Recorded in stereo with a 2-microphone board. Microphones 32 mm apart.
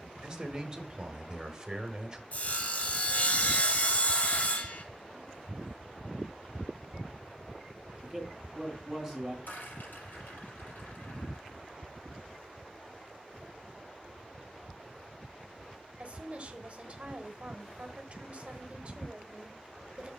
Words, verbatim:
As their names imply, they are fair naturals. Okay, what was that? As soon as she was entirely gone, Parker turned seventy-two over with a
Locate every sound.
0.2 s a man speaking: 20° right (ahead or behind), 1.4 m
2.3 s sawing: 50° left (ahead or behind), 1.5 m
8.0 s a man speaking: 5° right (ahead or behind), 2.5 m
9.5 s a rattle: 70° left (ahead or behind), 5.5 m
16.0 s a woman speaking: 40° right (ahead or behind), 1.0 m